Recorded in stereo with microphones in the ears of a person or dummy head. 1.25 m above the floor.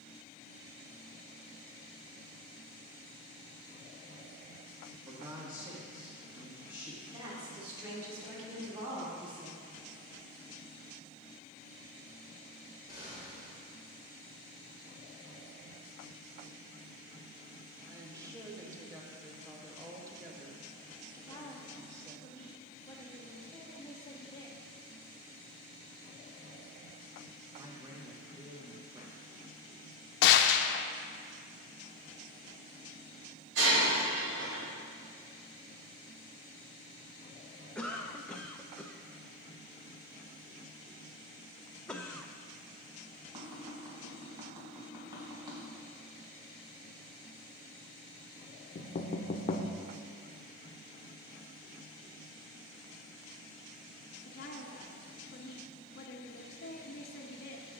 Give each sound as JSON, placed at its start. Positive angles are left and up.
{"t": 5.0, "sound": "a man speaking", "side_deg": -5, "distance_m": 1.6}
{"t": 7.1, "sound": "a woman speaking", "side_deg": -30, "distance_m": 3.0}
{"t": 12.9, "sound": "an explosion", "side_deg": -25, "distance_m": 2.0}
{"t": 17.9, "sound": "a woman speaking", "side_deg": -15, "distance_m": 1.4}
{"t": 21.2, "sound": "a woman speaking", "side_deg": 20, "distance_m": 1.4}
{"t": 27.6, "sound": "a man speaking", "side_deg": -15, "distance_m": 0.8}
{"t": 30.2, "sound": "a gunshot", "side_deg": 65, "distance_m": 0.5}
{"t": 33.5, "sound": "breaking glass", "side_deg": -80, "distance_m": 2.0}
{"t": 37.8, "sound": "a cough", "side_deg": 10, "distance_m": 0.6}
{"t": 43.3, "sound": "tapping", "side_deg": -25, "distance_m": 2.5}
{"t": 48.8, "sound": "knocking", "side_deg": 40, "distance_m": 0.6}
{"t": 54.2, "sound": "a woman speaking", "side_deg": 55, "distance_m": 0.7}